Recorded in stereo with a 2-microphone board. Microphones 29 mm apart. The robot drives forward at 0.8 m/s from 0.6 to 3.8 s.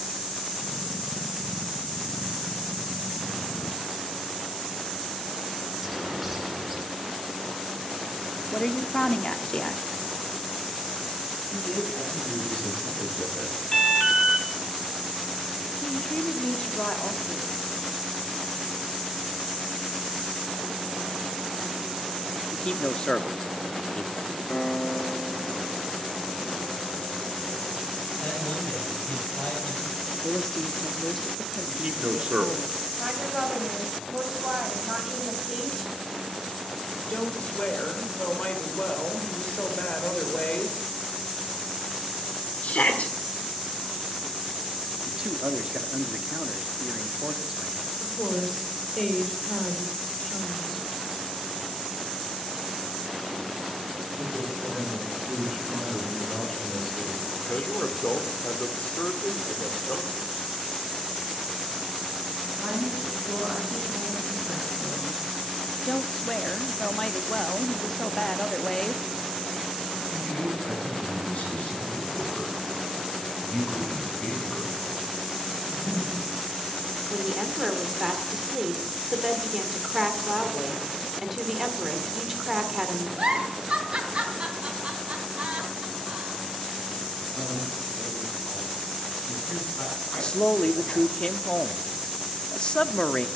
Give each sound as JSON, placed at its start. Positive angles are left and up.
{"t": 5.8, "sound": "a bird", "side_deg": -5, "distance_m": 2.5}
{"t": 8.5, "sound": "a woman speaking", "side_deg": 35, "distance_m": 0.9}
{"t": 11.5, "sound": "a man speaking", "side_deg": 35, "distance_m": 9.5}
{"t": 13.7, "sound": "an alarm", "side_deg": 20, "distance_m": 4.0}
{"t": 15.8, "sound": "a woman speaking", "side_deg": 45, "distance_m": 1.2}
{"t": 22.5, "sound": "a man speaking", "side_deg": 35, "distance_m": 0.7}
{"t": 24.5, "sound": "a piano", "side_deg": 20, "distance_m": 1.9}
{"t": 28.2, "sound": "a man speaking", "side_deg": 65, "distance_m": 4.5}
{"t": 30.1, "sound": "a woman speaking", "side_deg": 20, "distance_m": 0.7}
{"t": 31.7, "sound": "a man speaking", "side_deg": -35, "distance_m": 1.6}
{"t": 33.0, "sound": "a woman speaking", "side_deg": -10, "distance_m": 4.5}
{"t": 37.1, "sound": "a woman speaking", "side_deg": 55, "distance_m": 2.5}
{"t": 42.6, "sound": "a shout", "side_deg": 65, "distance_m": 1.4}
{"t": 45.0, "sound": "a man speaking", "side_deg": -30, "distance_m": 1.0}
{"t": 48.0, "sound": "a woman speaking", "side_deg": 5, "distance_m": 2.5}
{"t": 54.2, "sound": "a man speaking", "side_deg": 5, "distance_m": 8.5}
{"t": 57.3, "sound": "a man speaking", "side_deg": 55, "distance_m": 2.0}
{"t": 62.6, "sound": "a woman speaking", "side_deg": -5, "distance_m": 4.0}
{"t": 65.8, "sound": "a woman speaking", "side_deg": 20, "distance_m": 0.6}
{"t": 70.1, "sound": "a man speaking", "side_deg": 55, "distance_m": 6.5}
{"t": 75.5, "sound": "a whoosh", "side_deg": 40, "distance_m": 4.5}
{"t": 77.1, "sound": "a woman speaking", "side_deg": -10, "distance_m": 2.0}
{"t": 83.2, "sound": "a giggle", "side_deg": -35, "distance_m": 3.5}
{"t": 87.3, "sound": "a man speaking", "side_deg": 50, "distance_m": 6.5}
{"t": 90.2, "sound": "a woman speaking", "side_deg": 40, "distance_m": 0.7}